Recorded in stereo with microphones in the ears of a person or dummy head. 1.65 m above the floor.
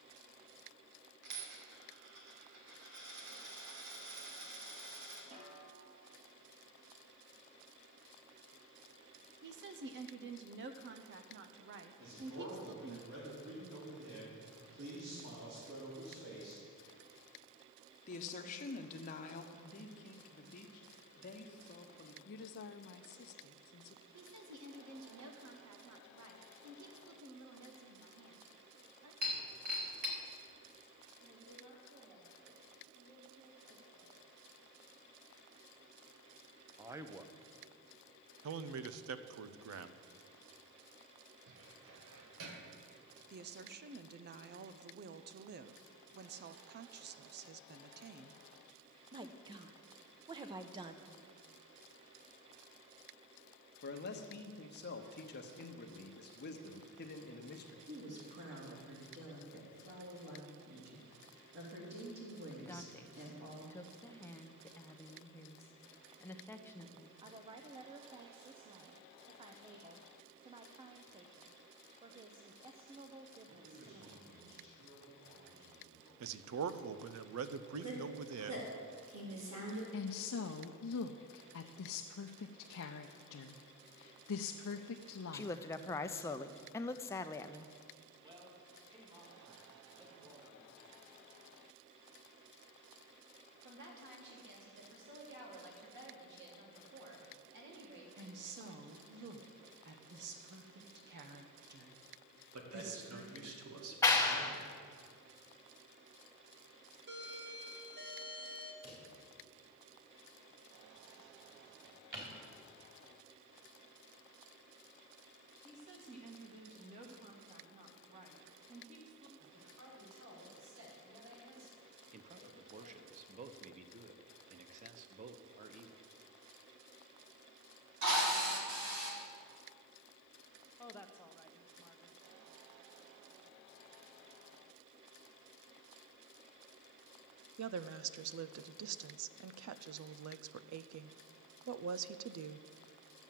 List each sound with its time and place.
1.2 s a dropped coin: 70° right (ahead or behind), 2.5 m
5.3 s a snare drum: 35° right (ahead or behind), 2.5 m
9.4 s a woman speaking: 55° right (ahead or behind), 0.7 m
12.0 s a man speaking: 80° right, 3 m
18.1 s a woman speaking: 45° left (ahead or behind), 0.9 m
19.5 s a man speaking: 45° left (ahead or behind), 0.9 m
22.2 s a woman speaking: 60° left (ahead or behind), 0.7 m
24.1 s a woman speaking: 80° right, 1.5 m
29.2 s breaking glass: 45° right (ahead or behind), 2 m
31.2 s a woman speaking: 45° right (ahead or behind), 3 m
36.8 s a man speaking: 10° right (ahead or behind), 0.7 m
38.4 s a man speaking: 70° right (ahead or behind), 0.7 m
41.5 s a cupboard door: 75° right (ahead or behind), 1.5 m
43.3 s a woman speaking: 45° right (ahead or behind), 0.6 m
49.1 s a woman speaking: 20° right (ahead or behind), 0.8 m
53.8 s a man speaking: 55° left (ahead or behind), 1.0 m
57.9 s a woman speaking: 55° right (ahead or behind), 3 m
62.7 s a woman speaking: 15° left (ahead or behind), 0.7 m
67.2 s a woman speaking: 25° right (ahead or behind), 0.7 m
73.5 s a man speaking: 75° right (ahead or behind), 3 m
76.2 s a man speaking: 75° right (ahead or behind), 0.6 m
77.8 s a woman speaking: 85° right, 4 m
79.9 s a woman speaking: 75° left (ahead or behind), 0.6 m
85.3 s a man speaking: 20° left (ahead or behind), 0.5 m
88.2 s a man speaking: 20° right (ahead or behind), 2.5 m
93.6 s a woman speaking: 60° right (ahead or behind), 3 m
98.2 s a woman speaking: 50° right (ahead or behind), 1.0 m
102.5 s a man speaking: 80° right, 2 m
104.0 s a clap: 20° left (ahead or behind), 1.0 m
107.1 s a doorbell: 50° right (ahead or behind), 1.5 m
108.8 s a drawer: 15° right (ahead or behind), 3 m
115.6 s a woman speaking: 30° right (ahead or behind), 1.5 m
119.4 s a man speaking: 90° right, 5.5 m
122.1 s a man speaking: 35° right (ahead or behind), 0.8 m
128.0 s a drill: 60° right (ahead or behind), 2.5 m
130.8 s a woman speaking: 10° left (ahead or behind), 0.8 m
137.6 s a woman speaking: 80° right, 0.5 m